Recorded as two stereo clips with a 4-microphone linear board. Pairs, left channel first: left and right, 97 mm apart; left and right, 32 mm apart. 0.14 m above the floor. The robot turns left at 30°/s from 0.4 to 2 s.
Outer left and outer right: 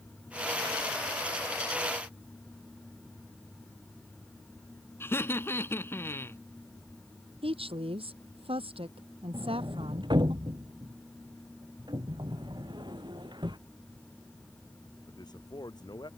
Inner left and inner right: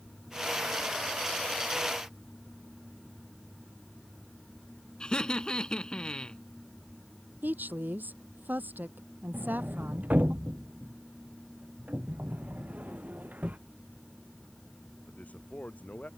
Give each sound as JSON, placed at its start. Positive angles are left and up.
{"t": 5.0, "sound": "laughter", "side_deg": 25}
{"t": 7.4, "sound": "a woman speaking", "side_deg": -75}
{"t": 9.3, "sound": "a sliding door", "side_deg": -50}
{"t": 15.1, "sound": "a man speaking", "side_deg": 45}